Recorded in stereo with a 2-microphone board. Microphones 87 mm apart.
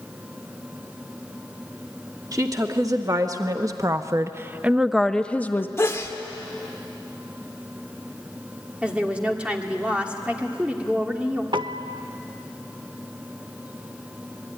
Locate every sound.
2.3 s a woman speaking: 40° right (ahead or behind), 1.7 m; by 5.7 s 25° left (ahead or behind), 0.8 m
5.8 s a sneeze: 30° left (ahead or behind), 2.5 m
8.8 s a woman speaking: 15° right (ahead or behind), 2 m
11.5 s a piano: 65° right (ahead or behind), 0.7 m